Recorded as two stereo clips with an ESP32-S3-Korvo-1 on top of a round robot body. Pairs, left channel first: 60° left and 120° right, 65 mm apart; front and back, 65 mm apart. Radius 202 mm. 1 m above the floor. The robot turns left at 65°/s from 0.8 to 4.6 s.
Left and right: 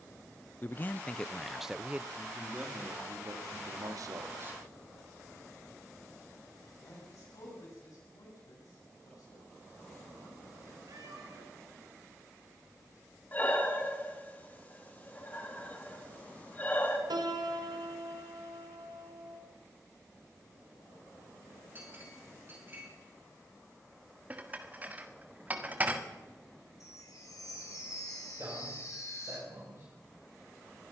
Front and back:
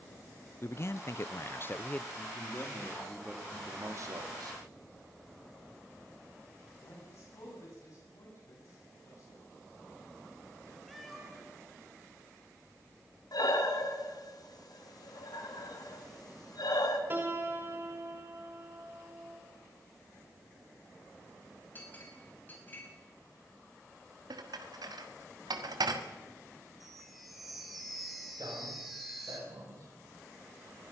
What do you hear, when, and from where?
0.6 s a man speaking: 20° left, 0.8 m; by 2.0 s 60° right, 0.8 m
2.1 s a man speaking: 20° right, 3 m; by 4.6 s straight behind, 3 m
6.8 s a man speaking: 35° left, 7.5 m
10.9 s a cat meowing: 90° right, 3 m
13.3 s breathing: straight ahead, 3 m
17.1 s a piano: 120° right, 2 m
21.8 s a clink: 60° right, 5 m
24.3 s dishes clattering: 175° left, 1.6 m
26.8 s a chime: 90° left, 4 m
28.4 s a man speaking: 160° right, 8.5 m